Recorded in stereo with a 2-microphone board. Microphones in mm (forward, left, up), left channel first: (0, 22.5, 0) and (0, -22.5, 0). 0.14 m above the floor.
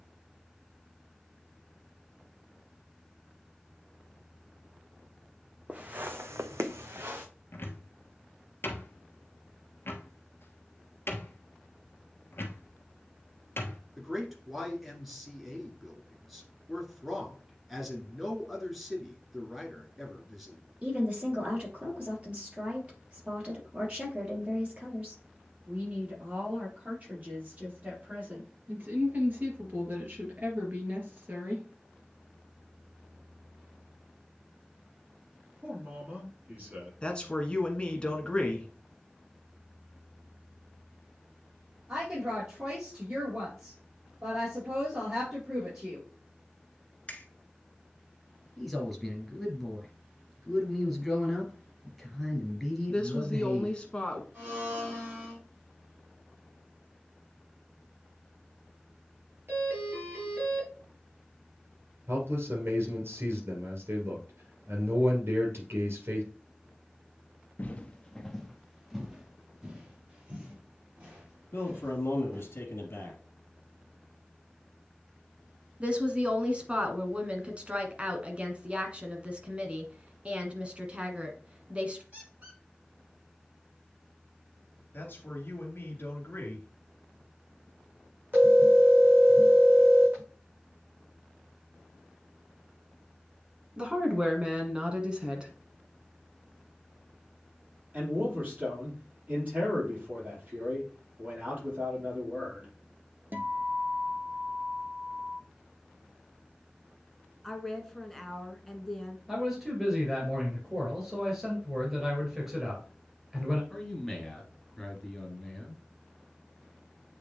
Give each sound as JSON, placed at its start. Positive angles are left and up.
{"t": 5.7, "sound": "footsteps", "side_deg": -25, "distance_m": 0.9}
{"t": 7.5, "sound": "a cupboard door", "side_deg": 55, "distance_m": 1.2}
{"t": 14.0, "sound": "a man speaking", "side_deg": -5, "distance_m": 1.9}
{"t": 20.8, "sound": "a woman speaking", "side_deg": -30, "distance_m": 3.0}
{"t": 25.7, "sound": "a woman speaking", "side_deg": -35, "distance_m": 4.0}
{"t": 28.7, "sound": "a woman speaking", "side_deg": -40, "distance_m": 3.0}
{"t": 35.6, "sound": "a man speaking", "side_deg": -35, "distance_m": 4.0}
{"t": 37.0, "sound": "a man speaking", "side_deg": 20, "distance_m": 1.3}
{"t": 41.9, "sound": "a woman speaking", "side_deg": -35, "distance_m": 4.5}
{"t": 47.1, "sound": "a finger snap", "side_deg": 30, "distance_m": 1.1}
{"t": 48.6, "sound": "a man speaking", "side_deg": -5, "distance_m": 2.5}
{"t": 52.9, "sound": "a woman speaking", "side_deg": 20, "distance_m": 1.2}
{"t": 54.3, "sound": "a blender", "side_deg": -50, "distance_m": 5.0}
{"t": 59.5, "sound": "a doorbell", "side_deg": -55, "distance_m": 3.5}
{"t": 62.1, "sound": "a man speaking", "side_deg": -60, "distance_m": 2.5}
{"t": 67.6, "sound": "footsteps", "side_deg": 30, "distance_m": 1.0}
{"t": 71.5, "sound": "a man speaking", "side_deg": 55, "distance_m": 1.9}
{"t": 75.8, "sound": "a woman speaking", "side_deg": -25, "distance_m": 1.1}
{"t": 82.1, "sound": "a squeak", "side_deg": -40, "distance_m": 5.0}
{"t": 84.9, "sound": "a man speaking", "side_deg": 50, "distance_m": 2.0}
{"t": 88.3, "sound": "a phone ringing", "side_deg": -50, "distance_m": 5.0}
{"t": 93.8, "sound": "a woman speaking", "side_deg": -20, "distance_m": 1.5}
{"t": 97.9, "sound": "a man speaking", "side_deg": -40, "distance_m": 4.5}
{"t": 103.3, "sound": "a guitar", "side_deg": -40, "distance_m": 1.0}
{"t": 107.4, "sound": "a woman speaking", "side_deg": 5, "distance_m": 1.3}
{"t": 109.3, "sound": "a man speaking", "side_deg": -10, "distance_m": 2.5}
{"t": 113.7, "sound": "a man speaking", "side_deg": 10, "distance_m": 2.0}